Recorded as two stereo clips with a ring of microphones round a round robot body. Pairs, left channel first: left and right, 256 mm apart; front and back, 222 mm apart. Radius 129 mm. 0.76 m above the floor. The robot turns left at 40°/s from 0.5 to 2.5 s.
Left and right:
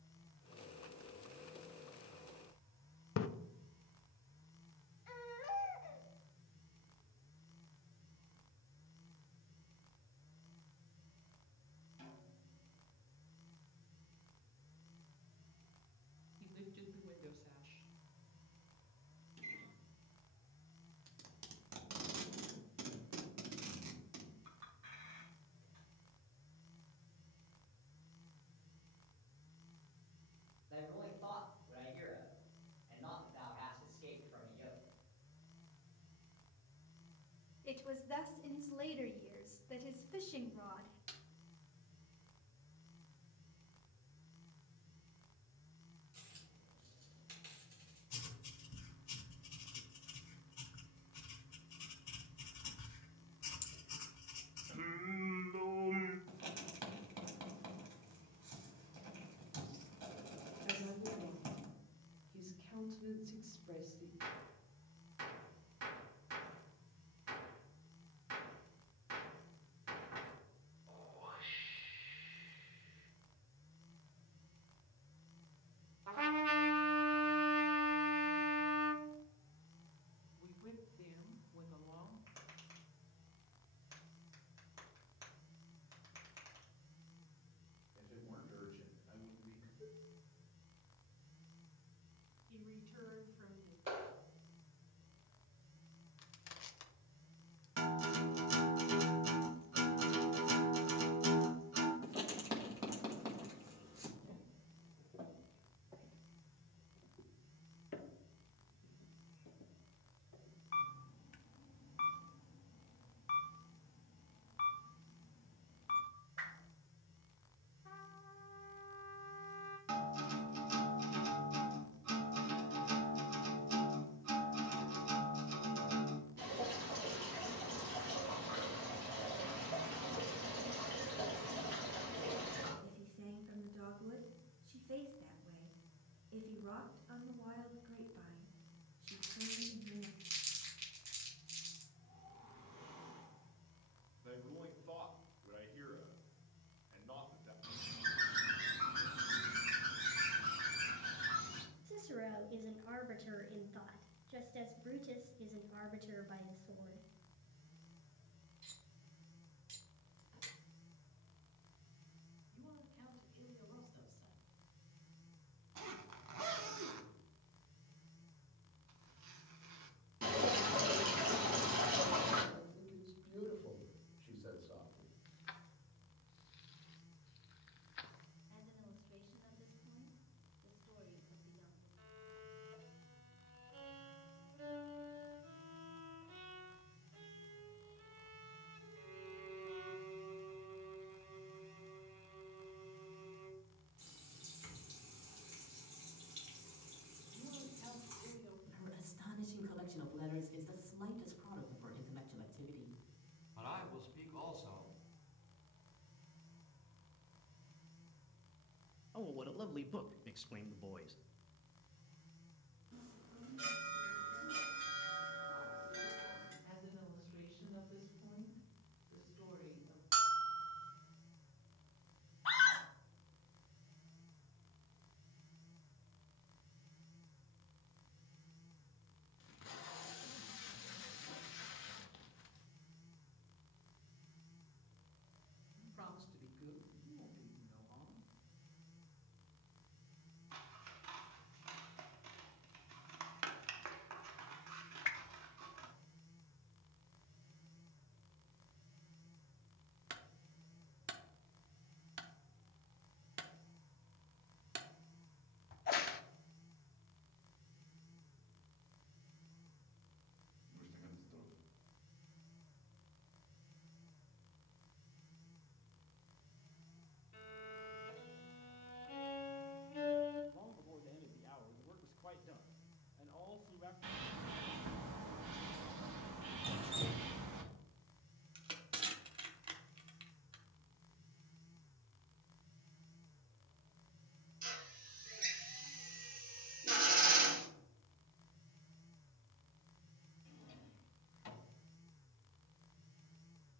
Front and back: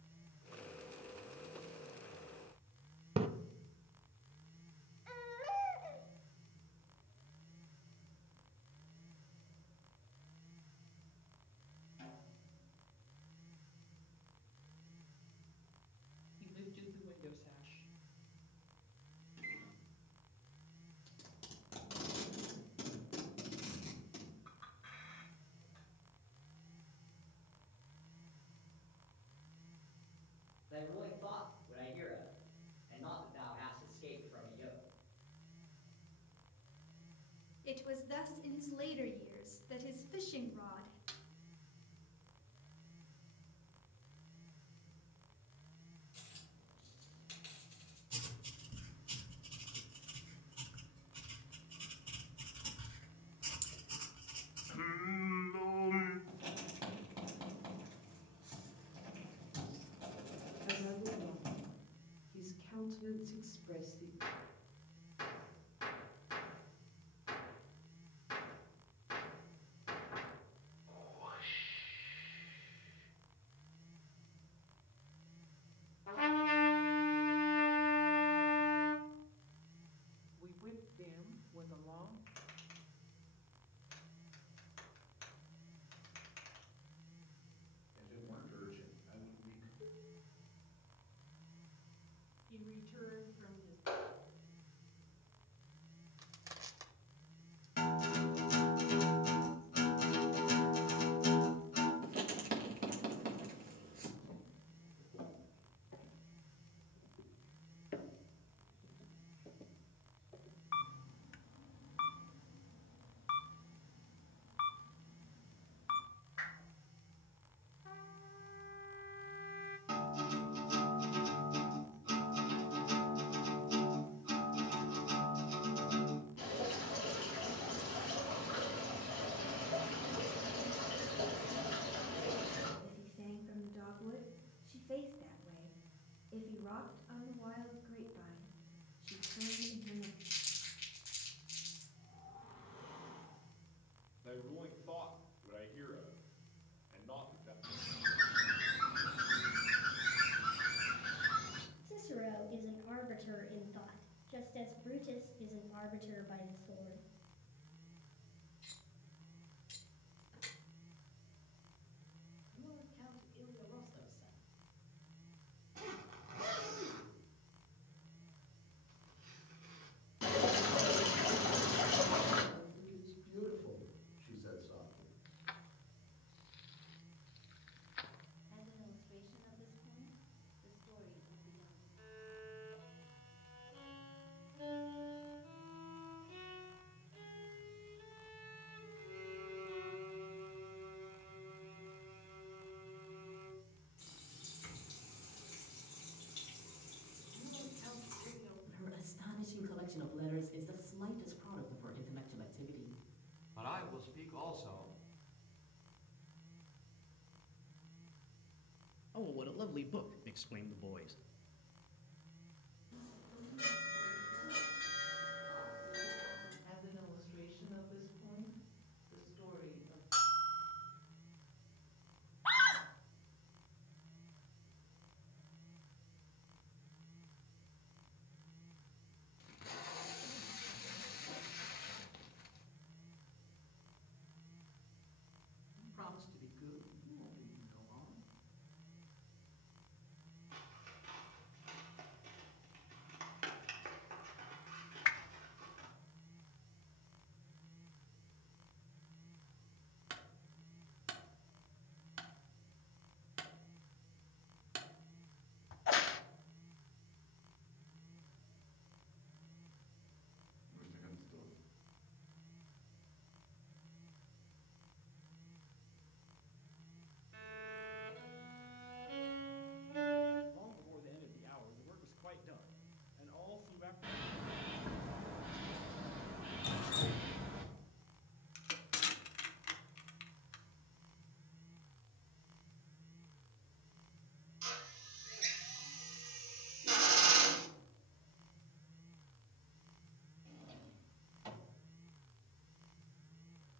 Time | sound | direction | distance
3.2 | a splash | 120° left | 0.5 m
5.1 | a baby crying | 85° left | 1.2 m
12.0 | a snare drum | 60° right | 3.5 m
16.4 | a woman speaking | 55° right | 0.9 m
19.4 | a microwave | 110° right | 0.6 m
21.1 | tape being pulled | 70° right | 1.0 m
24.4 | a clink | 75° right | 2 m
30.7 | a man speaking | 45° right | 3 m
37.6 | a woman speaking | 10° left | 1.2 m
41.1 | a snare drum | 155° right | 0.9 m
46.1 | a dropped coin | 35° right | 4 m
48.1 | writing | 110° left | 1.4 m
54.7 | singing | 25° right | 0.5 m
56.3 | writing | 105° right | 1.6 m
60.6 | a woman speaking | 40° right | 2.5 m
64.2 | a gunshot | 75° right | 2 m
70.9 | a whoosh | 20° right | 2 m
76.1 | a trumpet | 65° right | 1.0 m
80.4 | a woman speaking | 105° left | 1.3 m
82.3 | tapping | 15° right | 1.9 m
87.9 | a man speaking | 20° right | 2.5 m
89.8 | dishes clattering | 50° right | 3.5 m
92.5 | a woman speaking | 60° right | 2.0 m
93.9 | a clap | 25° right | 3 m
96.2 | crushing | 105° left | 0.7 m
97.8 | a guitar | 55° right | 0.8 m
102.0 | writing | 160° right | 1.3 m
104.2 | footsteps | 25° right | 2 m
110.7 | a camera shutter | 30° left | 0.6 m
116.4 | a whoosh | 30° right | 4 m
117.8 | a trumpet | 40° left | 1.0 m
119.9 | a guitar | 110° right | 1.4 m
126.4 | dripping | 40° right | 3.5 m
132.8 | a woman speaking | 85° right | 1.0 m
139.1 | crumpling | 55° right | 2.5 m
142.0 | a whoosh | 70° right | 2 m
144.2 | a man speaking | 90° right | 1.5 m
147.6 | a bird | 75° right | 2 m
151.8 | a woman speaking | 55° right | 0.8 m
158.6 | cutlery clinking | 65° right | 2.0 m
162.5 | a man speaking | 60° right | 3 m
165.8 | a zipper | 115° right | 0.7 m
170.2 | dripping | 35° right | 1.4 m
172.5 | a man speaking | 20° right | 4 m
175.2 | keys jangling | 40° left | 0.6 m
178.5 | a woman speaking | 65° right | 1.8 m
182.0 | a violin | 115° right | 1.3 m
188.9 | a violin | 155° right | 0.8 m
194.0 | a running tap | 50° right | 3.5 m
197.3 | a man speaking | 25° right | 3 m
198.7 | a woman speaking | 60° right | 3.5 m
203.6 | a man speaking | 85° left | 2 m
209.1 | a man speaking | straight ahead | 0.5 m
212.9 | a chime | 55° right | 4 m
216.6 | a woman speaking | 45° right | 3.5 m
220.1 | a bell | 80° right | 0.8 m
222.4 | a scream | 80° left | 1.3 m
229.4 | tape being pulled | 45° left | 0.6 m
235.8 | a man speaking | 40° right | 2.5 m
240.5 | scissors | 115° right | 0.6 m
245.1 | a whoosh | 25° left | 0.6 m
250.1 | a clunk | 140° right | 0.6 m
255.7 | a crack | 35° left | 0.5 m
260.7 | a man speaking | 25° right | 3.5 m
267.3 | a violin | 150° left | 1.1 m
270.5 | a man speaking | 20° left | 0.8 m
274.0 | a bird | 95° right | 1.0 m
276.6 | dripping | 20° right | 0.7 m
278.6 | crushing | 20° right | 0.7 m
284.6 | a drill | 150° right | 0.9 m
290.4 | a drawer | 110° left | 1.5 m